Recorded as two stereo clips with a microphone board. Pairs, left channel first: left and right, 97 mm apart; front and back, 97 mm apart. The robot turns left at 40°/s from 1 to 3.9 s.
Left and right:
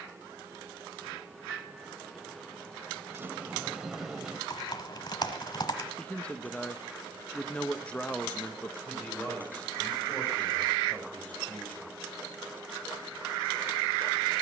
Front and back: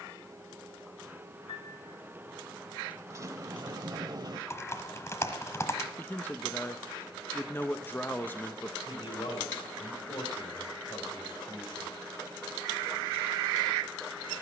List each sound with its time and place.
1.5 s a piano: 15° right, 0.9 m; by 1.9 s 35° right, 0.9 m
3.1 s a sliding door: 140° right, 0.8 m; by 4.4 s 170° right, 0.8 m
4.5 s typing on a keyboard: 55° left, 1.3 m
6.0 s a man speaking: 30° left, 0.7 m
8.8 s a man speaking: 15° left, 4 m